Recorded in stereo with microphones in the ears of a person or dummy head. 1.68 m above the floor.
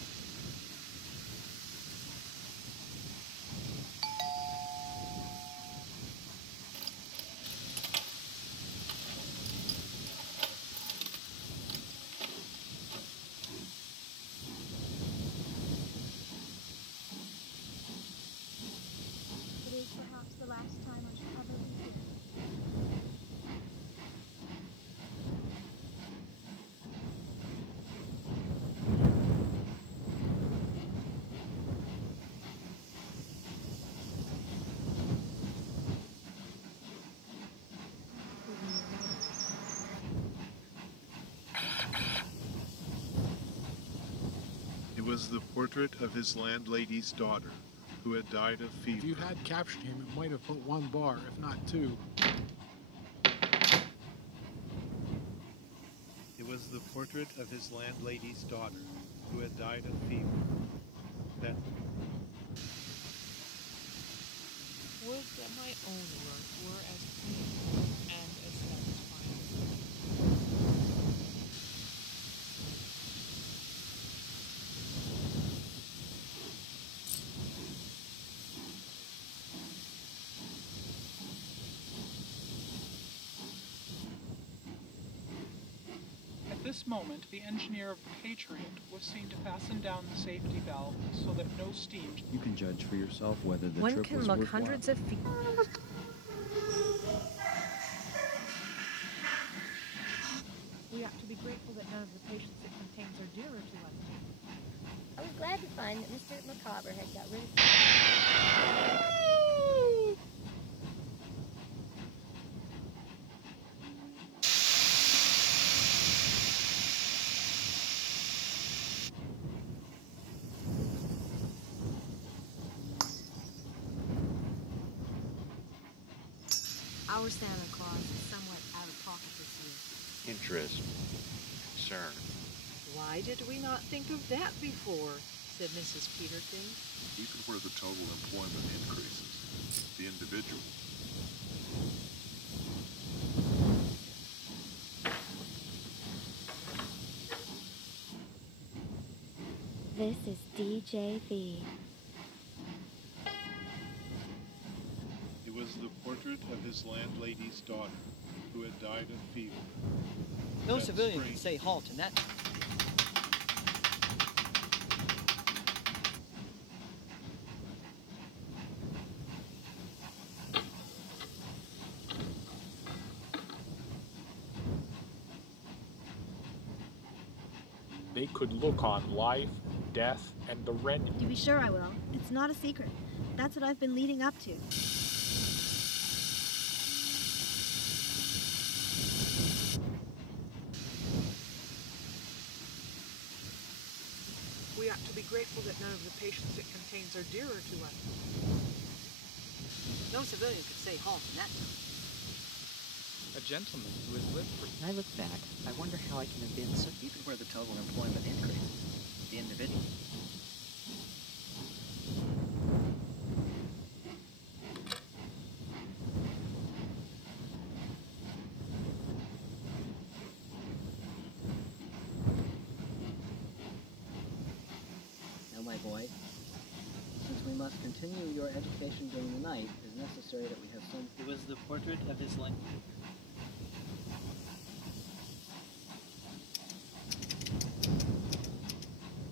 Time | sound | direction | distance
4.0 | a doorbell | 30° right (ahead or behind) | ?
6.7 | keys jangling | 40° right (ahead or behind) | ?
19.6 | a woman speaking | 85° left | ?
38.1 | a bird | 60° right (ahead or behind) | ?
41.5 | a drill | 15° left (ahead or behind) | ?
45.0 | a man speaking | 75° left (ahead or behind) | ?
48.9 | a man speaking | 70° left (ahead or behind) | ?
52.2 | a cupboard door | 35° right (ahead or behind) | ?
56.4 | a man speaking | 45° left (ahead or behind) | ?
65.0 | a woman speaking | 30° left (ahead or behind) | ?
77.1 | keys jangling | 65° left (ahead or behind) | ?
86.5 | a woman speaking | 5° right (ahead or behind) | ?
92.3 | a man speaking | 65° left (ahead or behind) | ?
93.8 | a woman speaking | 50° right (ahead or behind) | ?
95.2 | laughter | 75° right (ahead or behind) | ?
100.9 | a woman speaking | 25° right (ahead or behind) | ?
105.2 | a woman speaking | 10° left (ahead or behind) | ?
107.6 | a scream | 40° right (ahead or behind) | ?
114.4 | a hiss | 70° right (ahead or behind) | ?
123.0 | breaking glass | 85° right | ?
127.1 | a woman speaking | 80° left | ?
130.2 | a man speaking | 10° left (ahead or behind) | ?
132.9 | a woman speaking | 55° right (ahead or behind) | ?
137.2 | a man speaking | 80° right | ?
139.7 | keys jangling | 55° right (ahead or behind) | ?
145.0 | a sliding door | 15° left (ahead or behind) | ?
149.9 | a woman speaking | 5° left (ahead or behind) | ?
153.3 | a piano | 40° left (ahead or behind) | ?
155.4 | a man speaking | 35° right (ahead or behind) | ?
160.7 | a man speaking | 35° left (ahead or behind) | ?
162.2 | typing on a keyboard | 70° right (ahead or behind) | ?
170.5 | a door slam | 65° left (ahead or behind) | ?
178.2 | a man speaking | 15° left (ahead or behind) | ?
181.2 | a woman speaking | 75° left (ahead or behind) | ?
184.7 | frying | 80° left | ?
194.8 | a woman speaking | 70° right (ahead or behind) | ?
200.1 | a man speaking | 80° right | ?
203.3 | a man speaking | 45° left (ahead or behind) | ?
204.8 | a man speaking | 20° right (ahead or behind) | ?
207.0 | a man speaking | 45° right (ahead or behind) | ?
214.8 | a door slam | 5° left (ahead or behind) | ?
225.5 | a man speaking | 20° left (ahead or behind) | ?
231.2 | a man speaking | 35° left (ahead or behind) | ?
236.5 | scissors | 65° left (ahead or behind) | ?